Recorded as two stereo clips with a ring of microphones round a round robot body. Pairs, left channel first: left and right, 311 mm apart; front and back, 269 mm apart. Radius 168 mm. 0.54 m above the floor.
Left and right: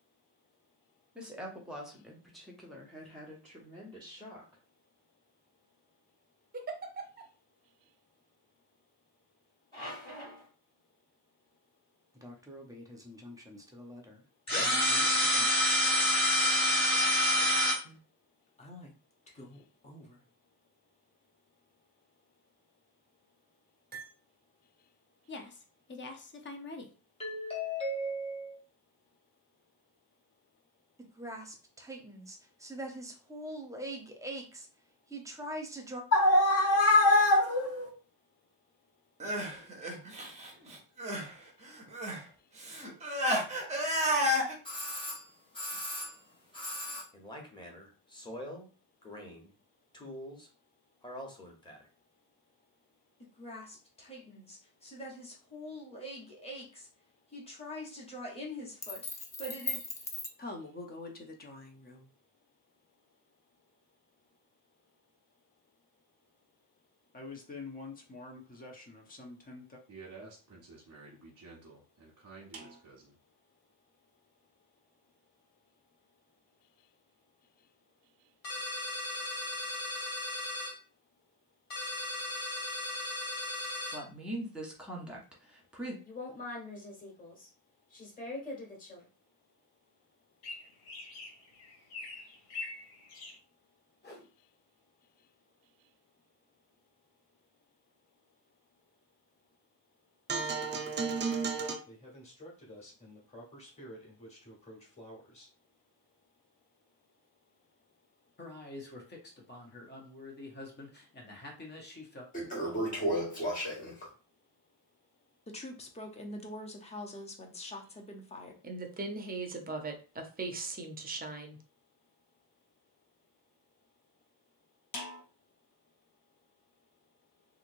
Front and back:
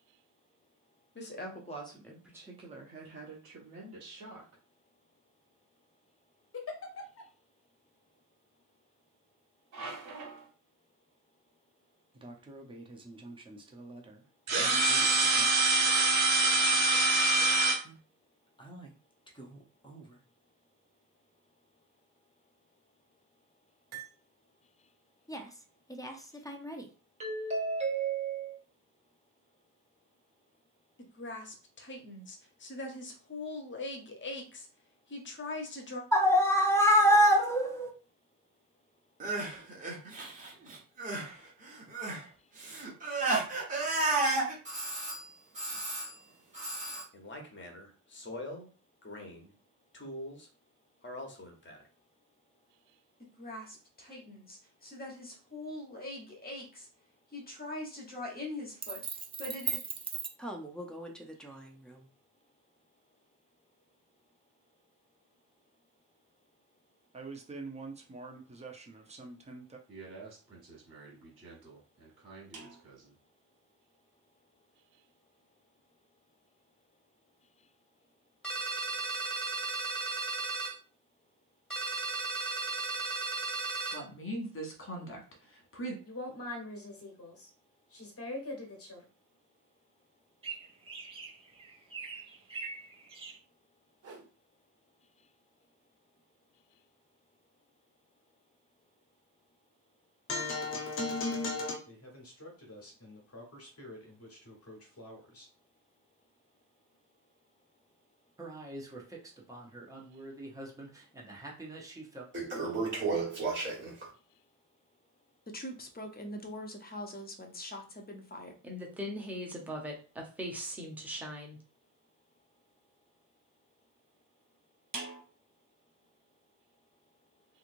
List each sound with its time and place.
1.1 s a woman speaking: 5° right, 1.0 m; by 4.6 s 175° left, 1.7 m
6.5 s a giggle: 30° right, 0.6 m
9.7 s a squeak: 165° left, 1.7 m
12.1 s a man speaking: 150° right, 0.7 m
14.5 s a drill: 160° left, 2.0 m
17.8 s a man speaking: 50° left, 1.0 m
23.9 s cutlery clinking: 150° right, 1.0 m
25.3 s a woman speaking: 70° left, 0.7 m
27.2 s a doorbell: 140° left, 1.1 m
31.0 s a woman speaking: 15° right, 0.8 m
36.1 s a scream: 75° left, 0.9 m
39.2 s crying: 145° right, 1.1 m
44.6 s a doorbell: 150° left, 1.6 m
47.1 s a man speaking: 20° left, 1.1 m
53.2 s a woman speaking: 30° left, 1.4 m
58.8 s keys jangling: 155° left, 0.5 m
60.4 s a woman speaking: 85° left, 0.7 m
67.1 s a man speaking: 130° left, 0.9 m
69.9 s a man speaking: 115° right, 1.1 m
72.5 s a snare drum: 140° right, 0.8 m
78.4 s a ringtone: 85° left, 1.9 m
83.9 s a woman speaking: 5° right, 1.2 m
86.0 s a woman speaking: 30° left, 1.4 m
90.4 s a bird: 110° left, 0.7 m
94.0 s a whoosh: 150° left, 1.2 m
100.3 s a guitar: 35° right, 0.5 m
101.9 s a man speaking: 20° left, 1.3 m
108.4 s a man speaking: 110° left, 1.2 m
112.3 s a toilet flushing: 145° left, 1.9 m
115.5 s a woman speaking: 30° left, 0.7 m
118.6 s a woman speaking: 100° right, 0.7 m
124.9 s a snare drum: 125° left, 1.6 m